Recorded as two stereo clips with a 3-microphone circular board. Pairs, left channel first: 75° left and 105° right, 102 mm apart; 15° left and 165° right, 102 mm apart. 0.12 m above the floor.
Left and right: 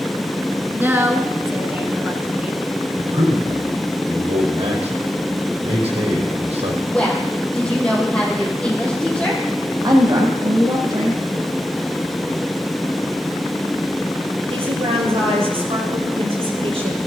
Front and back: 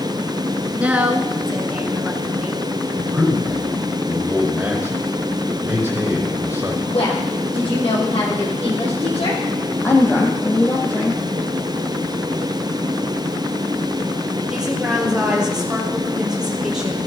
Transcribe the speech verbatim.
No, said Mary reluctantly. Rude. More than that. Maintain something. Well, did you know we have a new English teacher? I'm drunk and you don't drink. Daisy Brown's eyes sparkled with anticipation.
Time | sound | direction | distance
0.7 | a woman speaking | 120° right | 1.3 m
3.0 | a man speaking | 95° right | 4 m
6.9 | a woman speaking | 5° right | 5 m
9.8 | a woman speaking | 55° right | 3.5 m
14.5 | a woman speaking | 85° right | 3.5 m